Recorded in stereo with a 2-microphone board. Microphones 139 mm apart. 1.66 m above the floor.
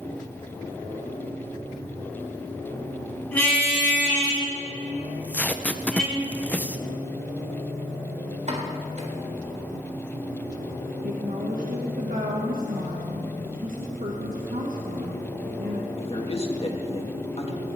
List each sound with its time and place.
3.3 s a car horn: 10° left (ahead or behind), 5.5 m; by 6.0 s 5° left (ahead or behind), 4.5 m
5.0 s tape being pulled: 10° left (ahead or behind), 0.7 m
8.5 s a pop: 60° right (ahead or behind), 3.5 m
11.0 s a woman speaking: 80° right, 1.8 m
16.0 s a man speaking: 45° left (ahead or behind), 2.0 m